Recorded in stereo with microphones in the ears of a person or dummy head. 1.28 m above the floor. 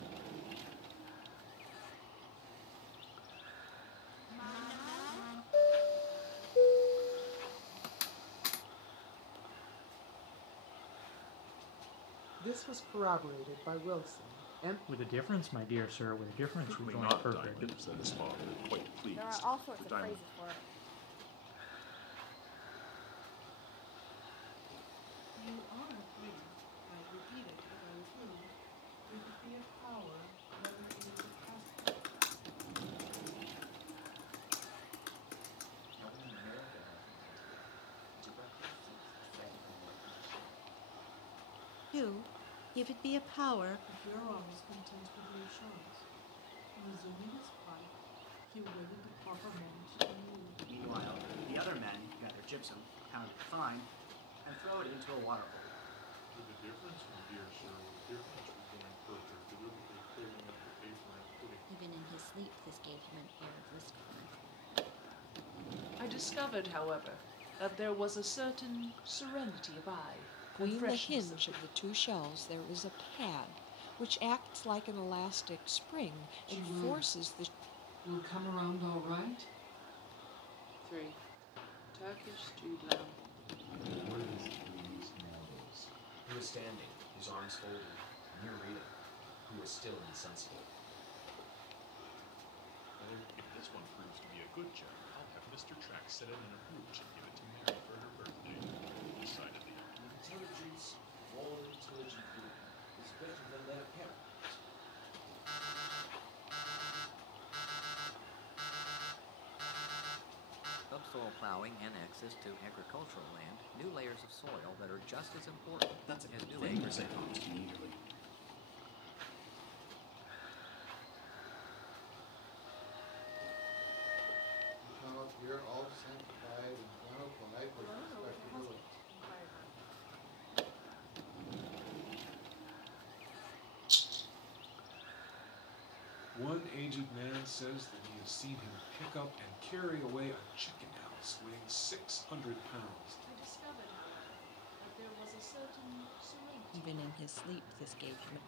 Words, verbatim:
This was corroborated by Wilson. And with a difference, my dear sir, with a difference, we're going perfect. Diamond, said his father, quite pleased. There are all sorts of phrases for it. You are pleased, I repeat it if I was you, with the be of power, whether it is a passport. You, if it be a power. If you're always content with your assurance, resuming his pipe, he waited the proper moment to move. Meanwhile, the other men gathered gypsum, pounded it fine, and throw it into a water hole. With the difference, my dear sir, with the difference between perfect, deliberately clearing up the paper and putting. Even in his sleep, this gave him an air of riskfulness. I discovered, however, that there was a certain serenity of eye. Between the hinge of the two shells there is a pad, which acts like an elastic spring and mm-hmm. forces the... Will come around all right? Three. Turkish stewed lamb. What is these models? He was standing, his arms folded, near Rita, who was still insensible. Well, if this one proves to be a good gem, I'll have Mister Track set it in a brooch and give it to Mary for her birthday. Decidedly. Intelligence, all intelligent people, is better than their parents. Subsoil plowing and access to agricultural land, new layers of soil that are just as important That's a as new acres. Said Thomas immediately. You come up here all sanctified and glorified with respectability. One aged man says that he has seen him pick up and carry away a chicken house weighing six hundred pounds. I discovered, however, that there was a certain serenity. Even in his sleep, this gave him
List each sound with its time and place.
4.1 s a cupboard door: 65° left (ahead or behind), 0.6 m
5.5 s a chime: 50° left (ahead or behind), 0.6 m
12.4 s a woman speaking: 35° right (ahead or behind), 0.9 m
14.9 s a man speaking: 65° left (ahead or behind), 0.7 m
16.7 s a man speaking: 60° left (ahead or behind), 1.0 m
19.2 s a woman speaking: centre (ahead or behind), 0.5 m
25.4 s a woman speaking: 55° left (ahead or behind), 2 m
28.1 s a woman speaking: 50° right (ahead or behind), 6 m
30.6 s typing on a keyboard: 40° left (ahead or behind), 1.0 m
36.0 s a man speaking: 65° right (ahead or behind), 3.5 m
41.9 s a woman speaking: 80° left, 0.7 m
43.9 s a woman speaking: 80° left, 2.0 m
50.7 s a man speaking: 85° right, 1.6 m
56.3 s a man speaking: 15° left (ahead or behind), 3 m
61.7 s a woman speaking: 40° right (ahead or behind), 0.6 m
66.0 s a woman speaking: 10° left (ahead or behind), 1.5 m
70.5 s a woman speaking: 40° left (ahead or behind), 0.5 m
76.5 s a woman speaking: 25° right (ahead or behind), 4 m
80.8 s a woman speaking: 5° right (ahead or behind), 1.3 m
83.9 s a man speaking: 50° right (ahead or behind), 5.5 m
86.3 s a man speaking: 10° right (ahead or behind), 6.5 m
93.0 s a man speaking: 60° left (ahead or behind), 1.8 m
100.0 s a man speaking: 15° right (ahead or behind), 4.5 m
105.5 s an alarm clock: 5° left (ahead or behind), 5 m
110.9 s a man speaking: 55° left (ahead or behind), 0.7 m
116.1 s a man speaking: 50° left (ahead or behind), 1.1 m
122.6 s a flute: 5° right (ahead or behind), 3 m
124.8 s a man speaking: 15° right (ahead or behind), 3.5 m
127.8 s a woman speaking: 20° left (ahead or behind), 2 m
133.9 s a rattle: 25° right (ahead or behind), 0.6 m
136.3 s a man speaking: 15° left (ahead or behind), 2.5 m
143.3 s a woman speaking: 40° right (ahead or behind), 2 m
146.7 s a woman speaking: 75° left (ahead or behind), 0.6 m